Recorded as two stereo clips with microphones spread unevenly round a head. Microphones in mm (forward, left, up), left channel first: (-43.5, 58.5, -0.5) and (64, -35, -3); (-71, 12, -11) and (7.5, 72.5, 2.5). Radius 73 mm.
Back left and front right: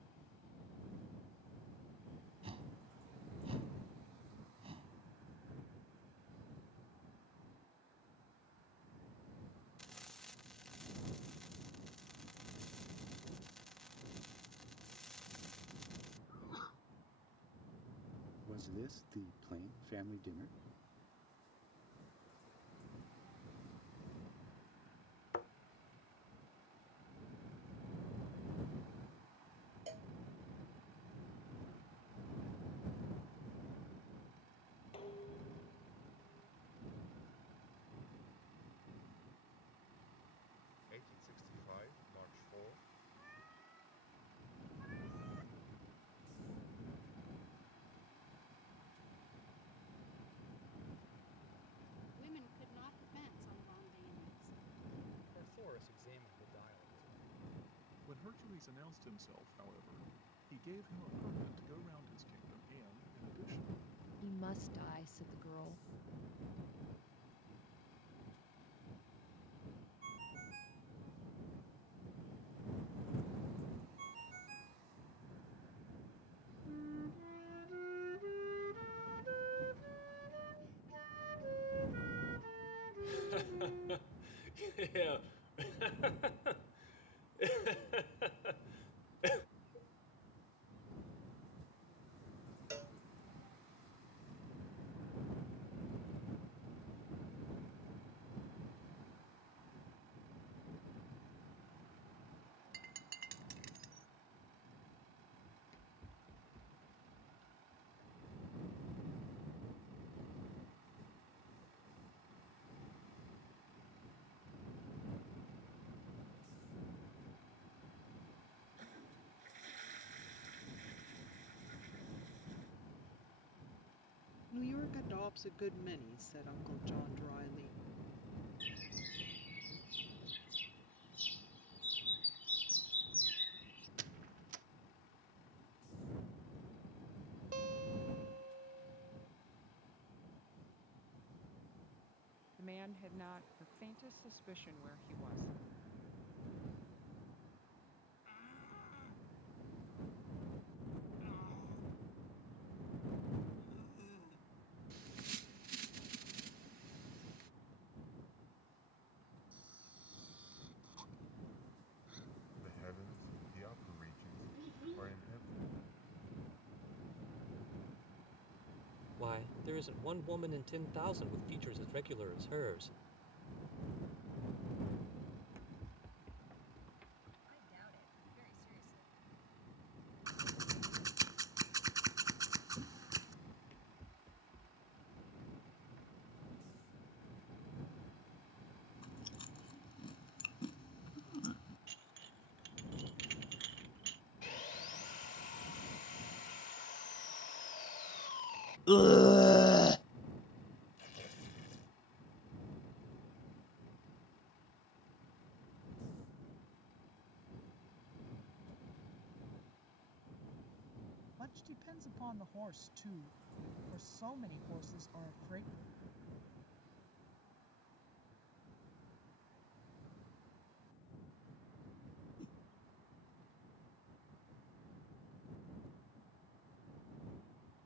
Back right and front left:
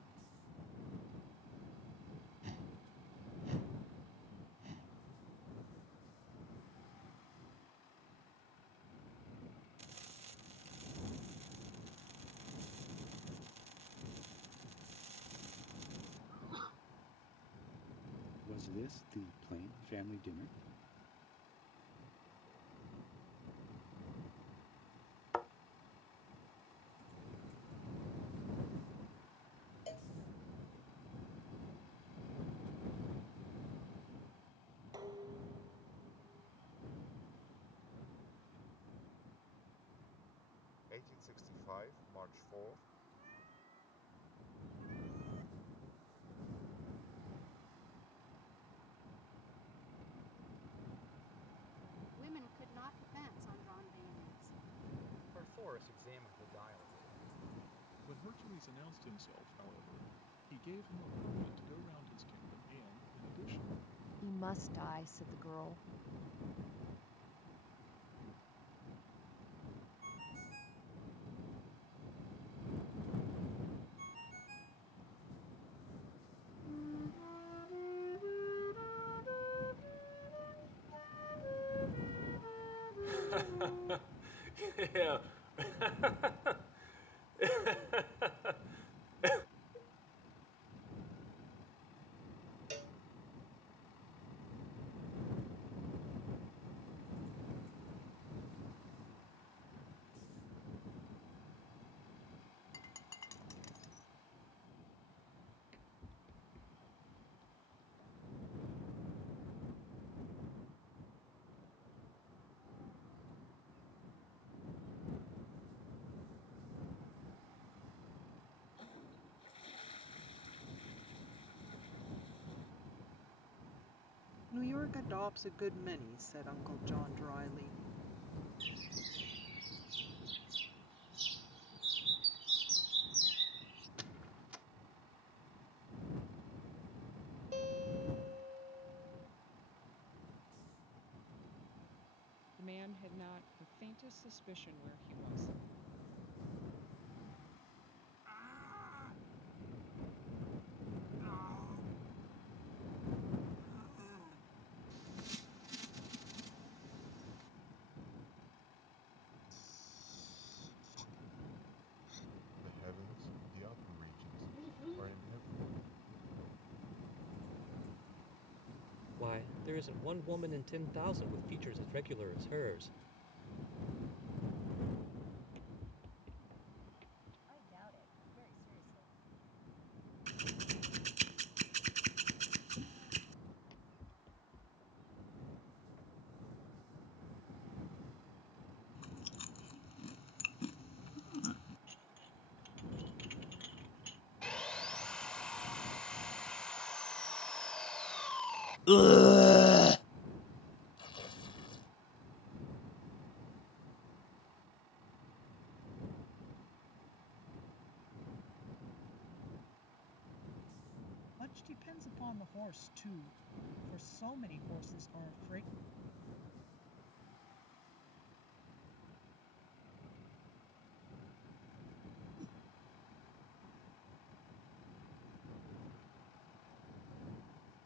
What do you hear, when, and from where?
2.4 s a whoosh: 10° left
9.8 s frying: 50° left
16.3 s a sneeze: 75° left
18.4 s a man speaking: 105° right
25.3 s a thud: 130° left
29.9 s a cowbell: 90° right
34.9 s dishes clattering: 85° left
40.9 s a man speaking: 160° left
43.2 s a cat meowing: 45° left
52.2 s a woman speaking: 95° left
55.4 s a man speaking: 110° left
58.1 s a man speaking: 110° right
64.2 s a woman speaking: 160° left
70.0 s a ringtone: straight ahead
76.7 s a flute: 85° right
83.0 s laughter: 105° left
89.7 s a cowbell: 170° left
92.7 s a cowbell: 30° left
102.7 s breaking glass: 70° right
105.5 s running footsteps: 90° left; by 110.4 s 85° right
118.8 s a toilet flushing: 85° right
124.5 s a woman speaking: 105° left
128.6 s a bird: 60° left
134.0 s a squeak: 35° right
137.5 s a guitar: 5° right
142.6 s a woman speaking: 35° left
148.2 s a shout: 100° left
154.9 s a bird: 30° right
159.5 s a camera shutter: 120° right
162.6 s a man speaking: 65° left
164.5 s a child speaking: 50° right
169.2 s a man speaking: 10° left
175.3 s running footsteps: 30° left; by 177.4 s 45° left
177.5 s a woman speaking: 35° right
180.3 s scissors: 25° left
183.4 s running footsteps: straight behind; by 188.7 s 55° right
188.9 s chewing: 165° right
191.9 s dishes clattering: 40° right
194.4 s sawing: 130° left
198.9 s a scream: 160° right
201.0 s tearing paper: straight behind
211.4 s a woman speaking: 105° right
222.4 s a whoosh: 80° left